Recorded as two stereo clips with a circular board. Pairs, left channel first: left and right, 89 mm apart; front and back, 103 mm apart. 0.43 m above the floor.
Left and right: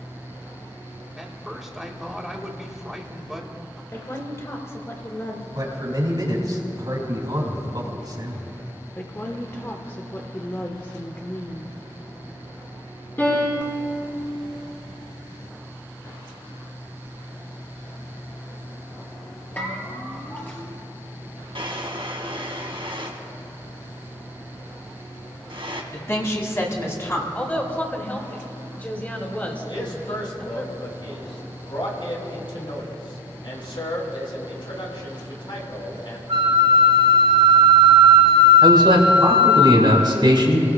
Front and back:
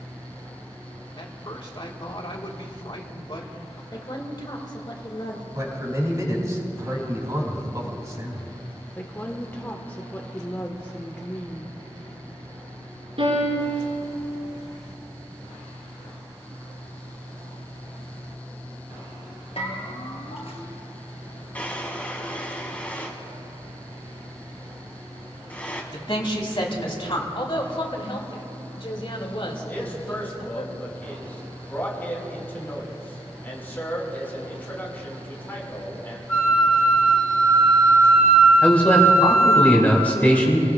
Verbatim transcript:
At first I thought I would be frightened, but... Like one who talks of what he loves. But for many minutes, the heart beat on with muffled sound. Like one who talks of what he loves in dreams. The things she said to Miss Tom. Although plump and healthy, Josiana was. His first book of his brought him into notice and served as an introduction to Tycho and... I was left awkwardly enough stationed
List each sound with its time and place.
1.2 s a man speaking: 5° right, 2 m
3.9 s a woman speaking: 35° left, 2.5 m
5.5 s a man speaking: 125° right, 3 m
9.0 s a woman speaking: 50° left, 0.9 m
13.2 s a piano: 160° left, 5.5 m
19.6 s a bell: 15° left, 2.5 m
21.6 s a drawer: 75° right, 1.5 m
25.9 s a woman speaking: 35° left, 3 m
27.4 s a woman speaking: 20° left, 3 m
29.7 s a man speaking: 70° left, 4 m
36.3 s a flute: 95° right, 5 m
38.6 s a man speaking: 75° right, 3 m